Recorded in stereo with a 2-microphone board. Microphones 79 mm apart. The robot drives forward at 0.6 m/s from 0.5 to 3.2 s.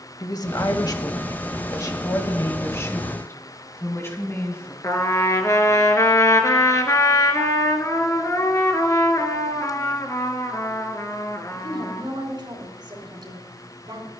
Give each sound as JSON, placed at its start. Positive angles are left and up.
{"t": 0.2, "sound": "a woman speaking", "side_deg": 50, "distance_m": 1.4}
{"t": 4.8, "sound": "a trumpet", "side_deg": 40, "distance_m": 1.4}
{"t": 11.5, "sound": "a woman speaking", "side_deg": -65, "distance_m": 4.5}